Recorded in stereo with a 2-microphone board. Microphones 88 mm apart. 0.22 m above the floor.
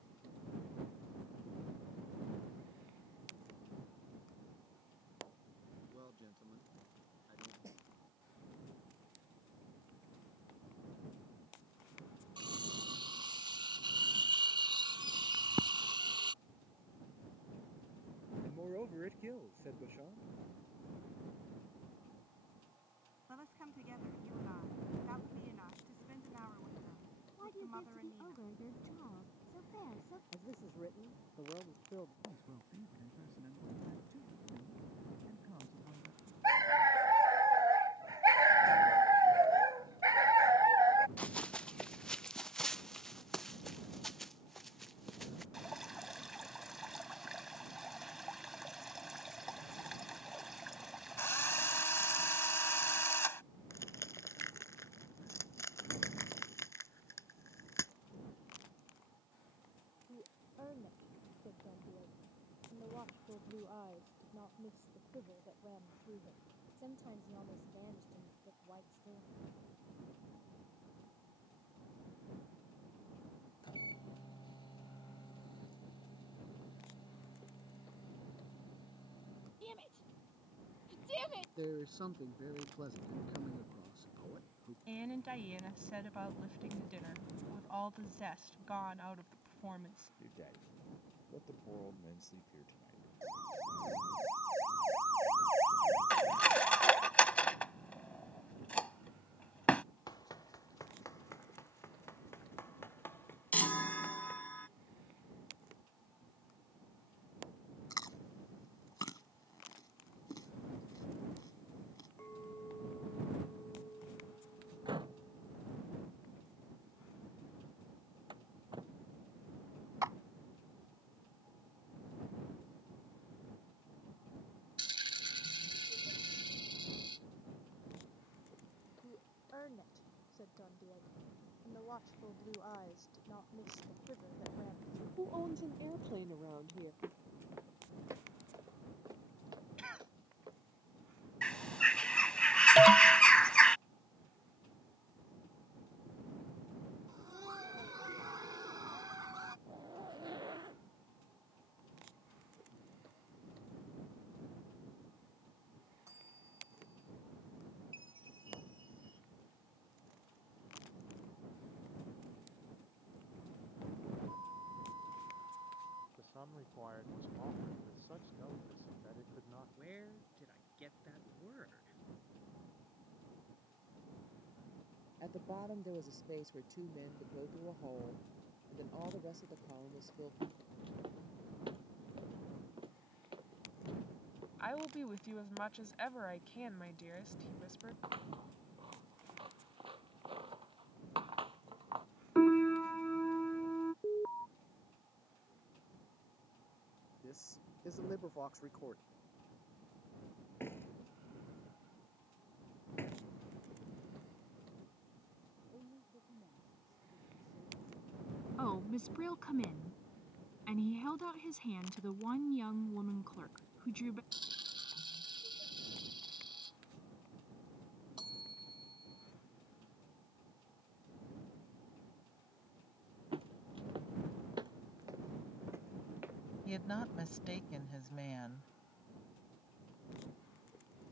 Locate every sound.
5.9 s a man speaking: 60° right (ahead or behind); by 7.5 s 55° right (ahead or behind)
7.6 s a snare drum: 35° right (ahead or behind)
12.4 s cutlery clinking: 55° right (ahead or behind)
15.3 s a crack: 50° right (ahead or behind)
18.4 s a man speaking: 25° right (ahead or behind)
23.3 s a woman speaking: 25° right (ahead or behind)
27.4 s a woman speaking: 40° left (ahead or behind)
30.3 s a man speaking: 35° left (ahead or behind)
32.2 s a man speaking: 40° right (ahead or behind)
36.4 s a dog barking: 45° right (ahead or behind)
41.2 s running footsteps: 15° left (ahead or behind); by 45.4 s centre (ahead or behind)
45.5 s dripping: 5° right (ahead or behind)
51.2 s a drill: 30° left (ahead or behind)
53.7 s crushing: 35° left (ahead or behind)
60.1 s a woman speaking: 30° right (ahead or behind)
66.8 s a woman speaking: 40° right (ahead or behind)
73.6 s a microwave: 60° left (ahead or behind)
79.6 s a shout: 5° left (ahead or behind)
81.6 s a man speaking: 60° right (ahead or behind)
84.9 s a woman speaking: 15° right (ahead or behind)
90.2 s a man speaking: 35° left (ahead or behind)
93.2 s a siren: 35° right (ahead or behind); by 97.1 s 30° right (ahead or behind)
96.1 s cutlery clinking: 15° left (ahead or behind)
100.1 s running footsteps: 50° left (ahead or behind); by 104.4 s 20° left (ahead or behind)
103.5 s a chime: 20° left (ahead or behind)
107.9 s chewing: 45° left (ahead or behind)
112.2 s a clink: 30° left (ahead or behind)
114.8 s a door slam: 60° right (ahead or behind)
120.0 s a clap: 40° right (ahead or behind)
124.8 s a dropped coin: 75° right (ahead or behind)
129.0 s a woman speaking: 40° left (ahead or behind)
135.2 s a woman speaking: 50° right (ahead or behind)
137.0 s footsteps: 25° right (ahead or behind); by 140.6 s 55° right (ahead or behind)
139.8 s a cough: 15° right (ahead or behind)
141.4 s a bird: 10° left (ahead or behind)
142.8 s an alarm: 5° right (ahead or behind)
147.1 s laughter: 45° right (ahead or behind)
149.7 s a zipper: 55° right (ahead or behind)
156.1 s a bell: 30° right (ahead or behind)
157.9 s a chime: 75° right (ahead or behind)
164.3 s a flute: 60° right (ahead or behind)
166.2 s a man speaking: 20° right (ahead or behind)
169.8 s a man speaking: 15° right (ahead or behind)
175.2 s a woman speaking: 45° right (ahead or behind)
180.4 s footsteps: 80° right; by 184.5 s 70° right (ahead or behind)
184.6 s a woman speaking: 10° left (ahead or behind)
188.0 s scissors: 85° right
192.3 s a piano: 15° left (ahead or behind)
194.0 s an alarm: 30° left (ahead or behind)
197.2 s a man speaking: 35° left (ahead or behind)
200.6 s a door slam: 25° left (ahead or behind)
205.7 s a woman speaking: 45° right (ahead or behind)
208.6 s a woman speaking: 10° left (ahead or behind)
214.3 s a dropped coin: 65° right (ahead or behind)
218.2 s a bell: 60° right (ahead or behind)
223.3 s footsteps: 85° right; by 226.4 s 20° right (ahead or behind)
226.7 s a woman speaking: 10° left (ahead or behind)